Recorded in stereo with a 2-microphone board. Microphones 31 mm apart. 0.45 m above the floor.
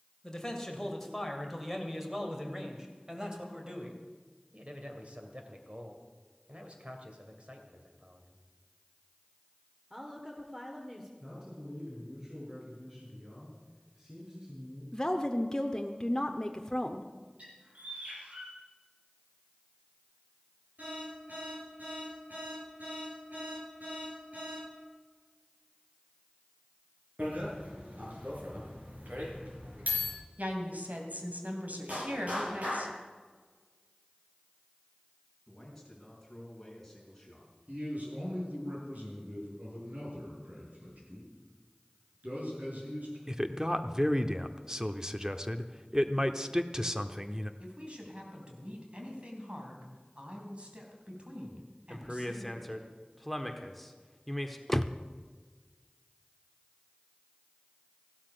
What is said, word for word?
The defense should hold its fire until the enemy is well within range, and that's what we're doing. He had evidently some definite goal, and I was conscious of excitement as I followed him. I'll look up a file of news. Not to believe in mutual recognition beyond. Seems to me... Velvet and gilding do not make a throne. Wanna do it? I'll go for them. Ready? Yeah, you said since numbers are here, that's... Wentz did not throw away a single shot. He is only the representative of another, cried Fletchby. Does as he is... If it got very damp, Sylvie suggested, it might stick to something, you know. If we should happen to meet anything hard, I will step between. And Imperius answered, Telemachus, you may...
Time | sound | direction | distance
0.2 | a man speaking | 20° left (ahead or behind) | 2.5 m
4.5 | a man speaking | 45° right (ahead or behind) | 2.5 m
9.9 | a woman speaking | 10° right (ahead or behind) | 1.6 m
11.2 | a man speaking | 15° right (ahead or behind) | 6 m
14.9 | a woman speaking | 25° left (ahead or behind) | 0.8 m
17.4 | a bird | 40° right (ahead or behind) | 9 m
20.8 | an alarm | 65° right (ahead or behind) | 9 m
27.2 | a bicycle bell | 80° right | 4.5 m
30.4 | a woman speaking | 70° right (ahead or behind) | 2.5 m
31.9 | a clap | 55° right (ahead or behind) | 9 m
35.5 | a man speaking | 10° left (ahead or behind) | 5.5 m
37.7 | a man speaking | 70° right (ahead or behind) | 8 m
43.3 | a man speaking | 20° right (ahead or behind) | 0.8 m
47.6 | a woman speaking | 40° right (ahead or behind) | 3.5 m
51.9 | a man speaking | 5° left (ahead or behind) | 1.3 m
54.7 | a door slam | 10° left (ahead or behind) | 0.5 m